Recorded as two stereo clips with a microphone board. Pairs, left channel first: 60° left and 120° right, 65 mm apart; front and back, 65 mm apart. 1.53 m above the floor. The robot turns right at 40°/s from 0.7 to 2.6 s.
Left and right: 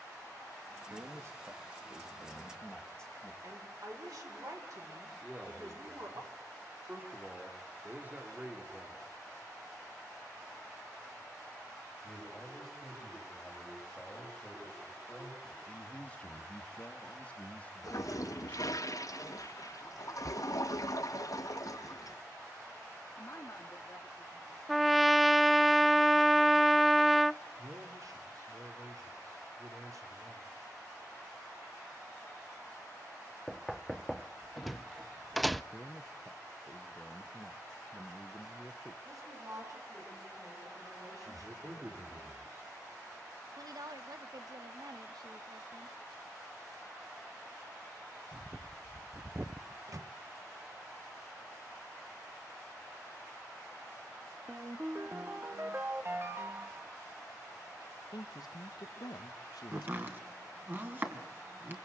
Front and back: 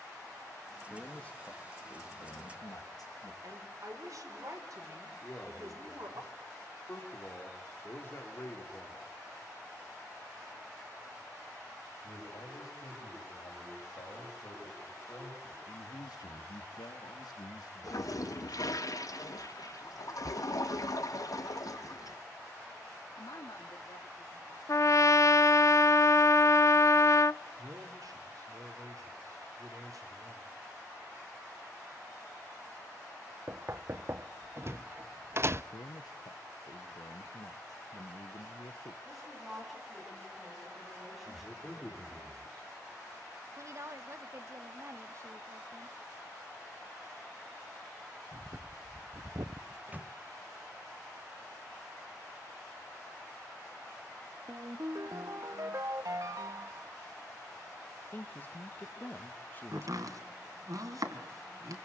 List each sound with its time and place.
0.9 s a man speaking: 85° right, 3.5 m; by 3.3 s 15° right, 3.5 m
3.4 s a woman speaking: 145° right, 6 m
5.2 s a man speaking: 55° right, 4 m
12.0 s a man speaking: 25° right, 9 m
15.7 s a man speaking: 10° right, 3 m
17.8 s a toilet flushing: 30° left, 1.0 m
23.2 s a woman speaking: 10° left, 3 m
24.7 s a trumpet: 30° right, 0.6 m
27.6 s a man speaking: 150° right, 3.5 m
33.5 s knocking: 150° left, 0.5 m
35.7 s a man speaking: 20° right, 1.1 m
39.0 s a woman speaking: 90° right, 10 m
41.2 s a man speaking: 70° right, 3.5 m
43.6 s a woman speaking: 135° right, 1.4 m
48.3 s breathing: 175° right, 0.9 m
49.7 s a microwave: 120° right, 0.8 m
54.5 s a ringtone: 170° right, 1.5 m
58.1 s a man speaking: 60° left, 1.6 m
59.7 s chopping: 175° right, 2.5 m